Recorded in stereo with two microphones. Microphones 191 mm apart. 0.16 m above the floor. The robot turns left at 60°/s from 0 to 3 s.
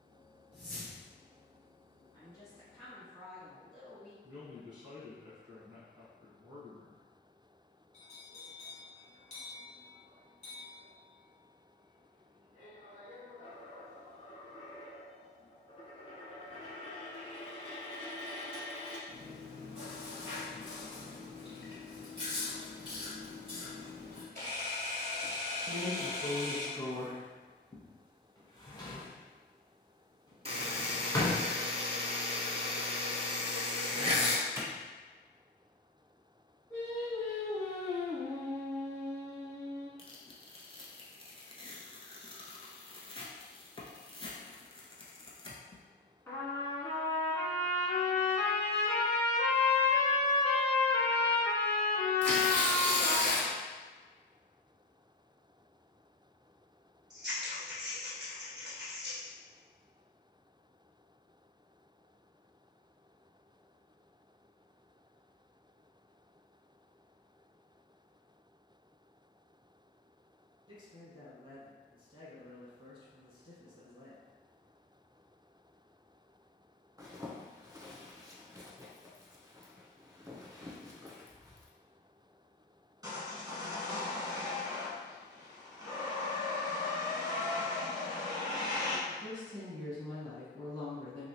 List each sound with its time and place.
0.5 s a whoosh: 175° right, 1.9 m; by 1.1 s 150° left, 1.9 m
2.1 s a woman speaking: 50° left, 1.8 m; by 4.1 s straight ahead, 1.8 m
4.2 s a man speaking: 25° right (ahead or behind), 1.1 m
7.9 s a bell: 35° left (ahead or behind), 0.9 m
13.4 s a dropped coin: 30° left (ahead or behind), 1.1 m
19.1 s chewing: 30° right (ahead or behind), 1.5 m
24.4 s a camera shutter: 45° right (ahead or behind), 1.4 m
25.7 s a drawer: 20° left (ahead or behind), 1.0 m
30.4 s a buzzer: 35° right (ahead or behind), 0.7 m
34.6 s a clap: 15° right (ahead or behind), 0.8 m
36.7 s singing: 15° left (ahead or behind), 1.9 m
40.0 s tearing paper: 30° left (ahead or behind), 0.7 m
46.3 s a trumpet: 15° left (ahead or behind), 1.2 m
52.2 s tearing paper: 65° left (ahead or behind), 1.0 m
57.1 s scissors: 65° right (ahead or behind), 1.2 m
70.7 s a man speaking: 25° right (ahead or behind), 1.2 m
77.0 s a zipper: 20° right (ahead or behind), 0.6 m
83.0 s sawing: 20° right (ahead or behind), 1.0 m
89.1 s a woman speaking: 20° left (ahead or behind), 1.0 m